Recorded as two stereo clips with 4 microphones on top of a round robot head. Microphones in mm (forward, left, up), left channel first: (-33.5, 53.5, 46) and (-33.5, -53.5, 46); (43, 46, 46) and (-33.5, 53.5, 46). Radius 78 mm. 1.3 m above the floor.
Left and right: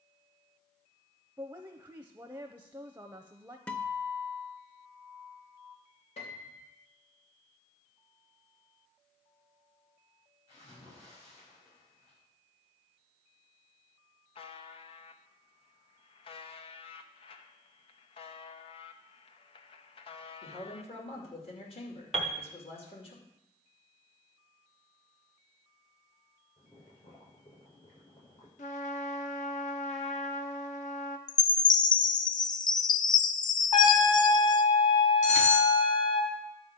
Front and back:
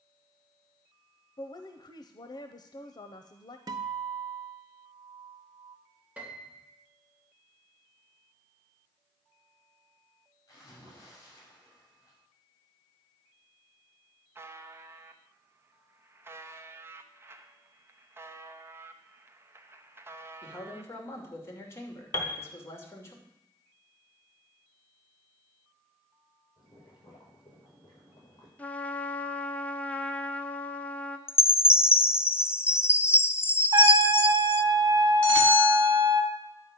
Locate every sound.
1.4 s a woman speaking: 20° right, 0.7 m
3.7 s a guitar: 165° left, 0.7 m
6.2 s a piano: 105° left, 2.5 m
10.5 s a splash: 45° left, 7 m
14.3 s a buzzer: 120° left, 0.8 m
20.4 s a man speaking: 50° left, 2.5 m
22.1 s a piano: 5° right, 1.0 m
26.6 s boiling: 30° left, 6 m
28.6 s a trumpet: 65° left, 1.0 m
31.3 s a chime: 50° left, 0.7 m
33.7 s a trumpet: 140° left, 2.5 m
35.2 s a bell: 70° left, 5 m